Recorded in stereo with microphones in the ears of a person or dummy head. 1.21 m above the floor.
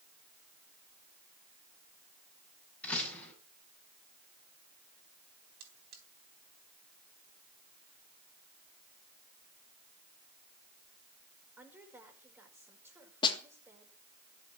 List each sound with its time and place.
2.8 s a door slam: 5° left (ahead or behind), 7 m
5.6 s a buzzer: 55° right (ahead or behind), 6 m
11.6 s a woman speaking: 10° right (ahead or behind), 5 m
13.2 s a snare drum: 25° left (ahead or behind), 3 m